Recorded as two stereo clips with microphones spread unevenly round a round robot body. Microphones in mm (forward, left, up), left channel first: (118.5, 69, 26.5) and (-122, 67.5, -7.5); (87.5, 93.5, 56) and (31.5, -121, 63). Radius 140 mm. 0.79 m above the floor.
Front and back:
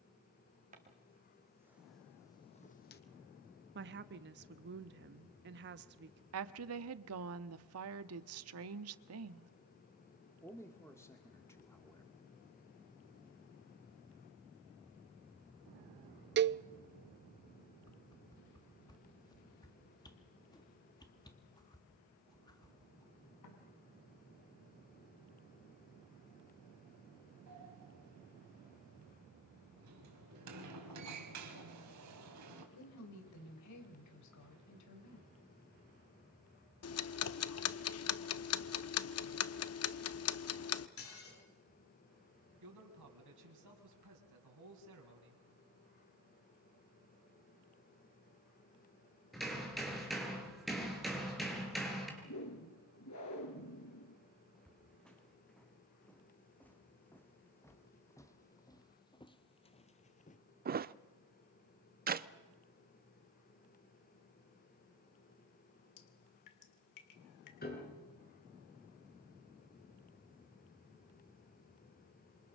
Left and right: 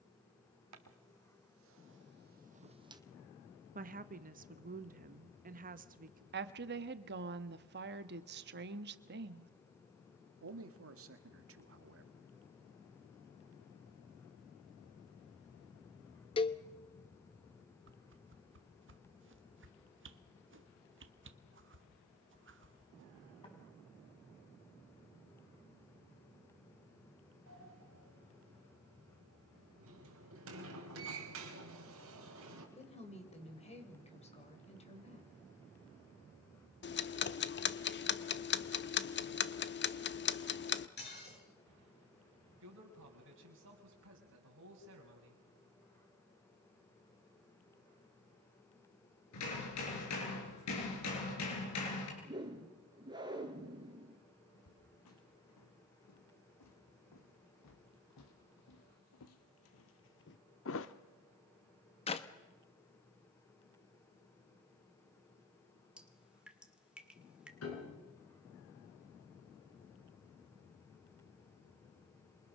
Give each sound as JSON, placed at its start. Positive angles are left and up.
{"t": 0.7, "sound": "footsteps", "azimuth_deg": -110, "distance_m": 1.9}
{"t": 3.8, "sound": "a woman speaking", "azimuth_deg": -155, "distance_m": 0.8}
{"t": 6.3, "sound": "a woman speaking", "azimuth_deg": -150, "distance_m": 1.0}
{"t": 10.4, "sound": "a man speaking", "azimuth_deg": -85, "distance_m": 1.7}
{"t": 16.4, "sound": "a cowbell", "azimuth_deg": 140, "distance_m": 0.6}
{"t": 17.9, "sound": "a whoosh", "azimuth_deg": -80, "distance_m": 1.3}
{"t": 23.4, "sound": "knocking", "azimuth_deg": 5, "distance_m": 5.0}
{"t": 27.5, "sound": "a sliding door", "azimuth_deg": -145, "distance_m": 4.0}
{"t": 32.8, "sound": "a woman speaking", "azimuth_deg": 15, "distance_m": 5.0}
{"t": 36.8, "sound": "ticking", "azimuth_deg": 30, "distance_m": 1.0}
{"t": 41.0, "sound": "dishes clattering", "azimuth_deg": 30, "distance_m": 8.5}
{"t": 42.6, "sound": "a man speaking", "azimuth_deg": -150, "distance_m": 4.5}
{"t": 49.3, "sound": "hammering", "azimuth_deg": 90, "distance_m": 7.5}
{"t": 52.2, "sound": "a whoosh", "azimuth_deg": -35, "distance_m": 3.5}
{"t": 54.5, "sound": "footsteps", "azimuth_deg": 85, "distance_m": 4.5}
{"t": 60.6, "sound": "a thud", "azimuth_deg": 120, "distance_m": 0.7}
{"t": 62.1, "sound": "a clap", "azimuth_deg": 135, "distance_m": 1.0}
{"t": 66.0, "sound": "dripping", "azimuth_deg": -20, "distance_m": 2.5}
{"t": 67.6, "sound": "a piano", "azimuth_deg": 55, "distance_m": 5.5}